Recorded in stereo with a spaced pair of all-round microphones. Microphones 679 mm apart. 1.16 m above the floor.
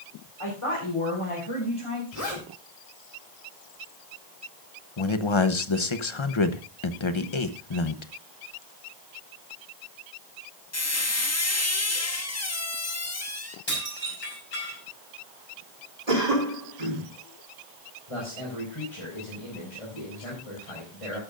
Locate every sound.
0.4 s a woman speaking: 50° left (ahead or behind), 3.5 m; by 2.0 s 45° left (ahead or behind), 5.5 m
2.1 s a zipper: 60° left (ahead or behind), 4 m
5.0 s a man speaking: 45° left (ahead or behind), 1.0 m
10.7 s a squeak: 25° left (ahead or behind), 0.9 m
13.7 s dishes clattering: 60° left (ahead or behind), 5.5 m
16.1 s a cough: 70° right (ahead or behind), 3.5 m
18.1 s a man speaking: 55° left (ahead or behind), 5 m